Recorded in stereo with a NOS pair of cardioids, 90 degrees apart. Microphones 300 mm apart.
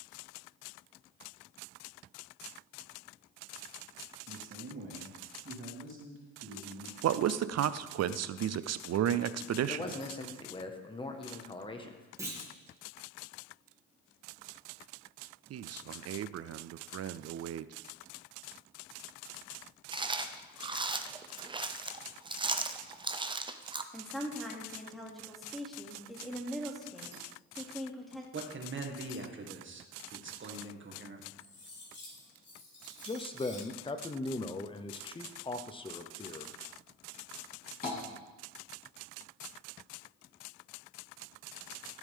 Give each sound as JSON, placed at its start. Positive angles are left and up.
{"t": 4.3, "sound": "a man speaking", "azimuth_deg": -40, "distance_m": 3.0}
{"t": 7.0, "sound": "a man speaking", "azimuth_deg": -60, "distance_m": 0.6}
{"t": 9.7, "sound": "a man speaking", "azimuth_deg": 15, "distance_m": 1.5}
{"t": 12.2, "sound": "a clunk", "azimuth_deg": -10, "distance_m": 2.5}
{"t": 15.5, "sound": "a man speaking", "azimuth_deg": -55, "distance_m": 0.6}
{"t": 19.9, "sound": "chewing", "azimuth_deg": -15, "distance_m": 0.7}
{"t": 23.9, "sound": "a woman speaking", "azimuth_deg": 0, "distance_m": 2.5}
{"t": 28.3, "sound": "a man speaking", "azimuth_deg": -40, "distance_m": 2.0}
{"t": 31.4, "sound": "cutlery clinking", "azimuth_deg": 35, "distance_m": 3.5}
{"t": 33.0, "sound": "a man speaking", "azimuth_deg": 15, "distance_m": 1.0}
{"t": 37.8, "sound": "tapping", "azimuth_deg": 30, "distance_m": 6.0}